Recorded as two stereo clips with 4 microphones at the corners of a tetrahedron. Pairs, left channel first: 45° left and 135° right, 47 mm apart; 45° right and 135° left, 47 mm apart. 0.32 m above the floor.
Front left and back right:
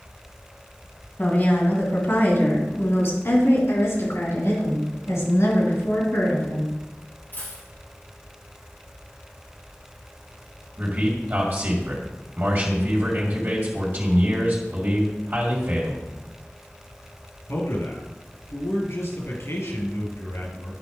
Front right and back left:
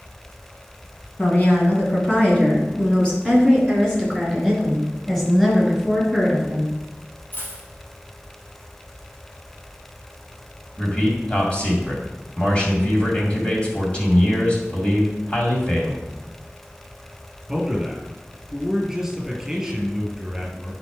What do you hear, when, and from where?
1.2 s a woman speaking: straight ahead, 3 m; by 6.7 s 45° left, 5.5 m
7.3 s a dropped coin: straight ahead, 3 m
10.8 s a man speaking: 100° right, 2 m
17.5 s a man speaking: 50° left, 3.5 m